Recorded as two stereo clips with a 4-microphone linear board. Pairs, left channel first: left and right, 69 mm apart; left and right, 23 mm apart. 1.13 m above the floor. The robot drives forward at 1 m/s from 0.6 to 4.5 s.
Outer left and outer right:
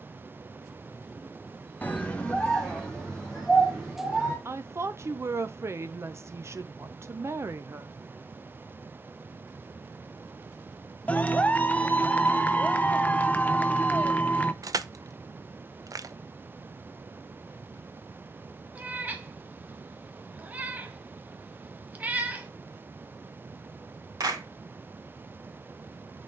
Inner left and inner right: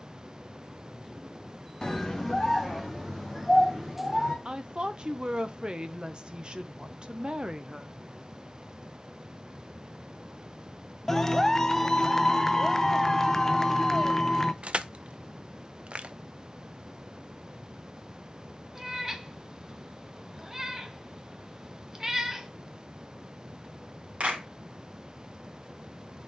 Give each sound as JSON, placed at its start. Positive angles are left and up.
{"t": 1.8, "sound": "a scream", "side_deg": 25, "distance_m": 0.6}
{"t": 4.5, "sound": "a woman speaking", "side_deg": -40, "distance_m": 0.8}
{"t": 11.1, "sound": "a clap", "side_deg": 20, "distance_m": 0.6}
{"t": 14.6, "sound": "crushing", "side_deg": -60, "distance_m": 0.6}
{"t": 18.8, "sound": "a cat meowing", "side_deg": -25, "distance_m": 1.2}
{"t": 24.2, "sound": "a clap", "side_deg": -60, "distance_m": 3.0}